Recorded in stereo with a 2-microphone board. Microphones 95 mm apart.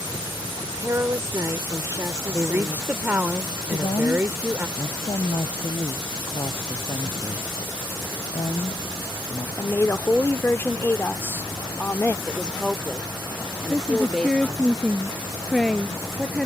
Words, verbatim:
perilous night was fast. They reached the palace in a very few hours. My son Marguerite crossed the frontier. Then, and may the Holy Virgin aid us. Amen. It was hopeless. This is a curious meeting. Pray. What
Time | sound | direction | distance
0.6 | a woman speaking | 35° right (ahead or behind) | ?
2.3 | a woman speaking | 25° right (ahead or behind) | ?
3.7 | a woman speaking | 60° left (ahead or behind) | ?
9.6 | a woman speaking | 25° left (ahead or behind) | ?
12.3 | a woman speaking | 10° left (ahead or behind) | ?
13.7 | a woman speaking | 5° left (ahead or behind) | ?